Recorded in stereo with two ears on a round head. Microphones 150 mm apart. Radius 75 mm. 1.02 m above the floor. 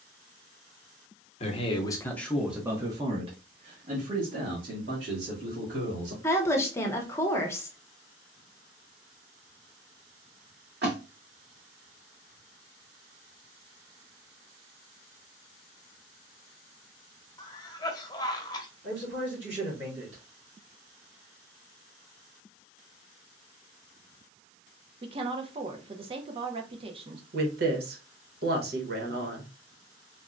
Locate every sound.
1.4 s a man speaking: 40° left (ahead or behind), 0.8 m; by 6.1 s 60° right (ahead or behind), 2 m
6.2 s a woman speaking: 15° left (ahead or behind), 0.7 m
10.8 s a splash: 65° right (ahead or behind), 1.9 m
17.4 s a cough: 25° left (ahead or behind), 0.7 m
18.8 s a man speaking: 75° right (ahead or behind), 2.5 m
25.0 s a woman speaking: 35° right (ahead or behind), 0.6 m
27.3 s a woman speaking: 60° right (ahead or behind), 1.0 m